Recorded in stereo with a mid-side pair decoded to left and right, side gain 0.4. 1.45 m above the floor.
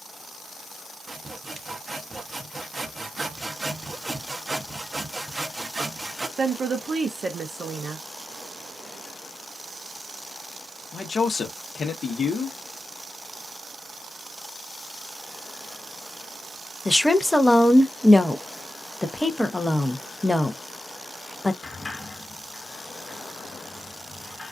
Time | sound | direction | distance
1.1 | sawing | 20° right | 0.7 m
6.4 | a woman speaking | 45° right | 0.5 m
10.9 | a man speaking | 50° left | 0.9 m
16.9 | a woman speaking | 15° left | 0.6 m
21.6 | a sliding door | 30° left | 1.6 m